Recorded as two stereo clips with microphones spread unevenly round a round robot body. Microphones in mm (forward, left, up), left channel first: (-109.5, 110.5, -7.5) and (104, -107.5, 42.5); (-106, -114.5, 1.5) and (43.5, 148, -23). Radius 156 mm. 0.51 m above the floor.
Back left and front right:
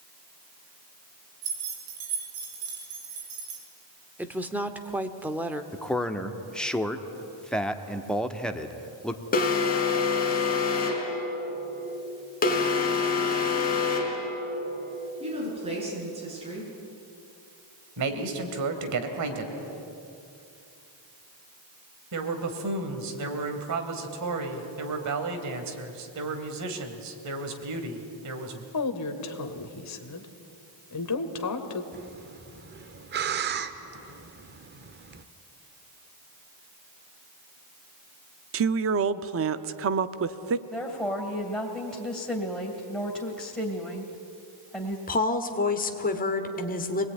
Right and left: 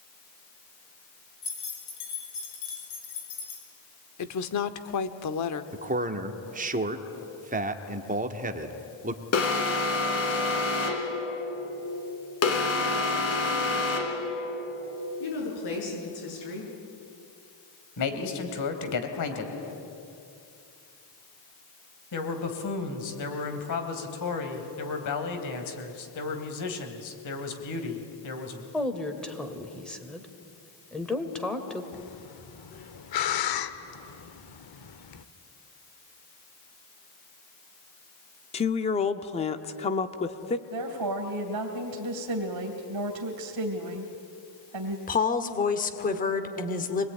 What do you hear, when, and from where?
1.4 s keys jangling: 60° right, 5.5 m; by 3.6 s 70° right, 6 m
4.2 s a woman speaking: 135° right, 1.3 m
5.7 s a man speaking: 65° left, 1.2 m
9.3 s an alarm: 165° right, 3.5 m
15.2 s a woman speaking: 120° right, 8 m
18.0 s a man speaking: 80° right, 3 m
22.1 s a man speaking: 85° right, 3 m
28.7 s a woman speaking: 150° left, 2 m
31.9 s breathing: 105° right, 1.0 m
38.5 s a woman speaking: 55° right, 0.8 m
40.7 s a woman speaking: 50° left, 2.5 m
45.1 s a woman speaking: straight behind, 1.9 m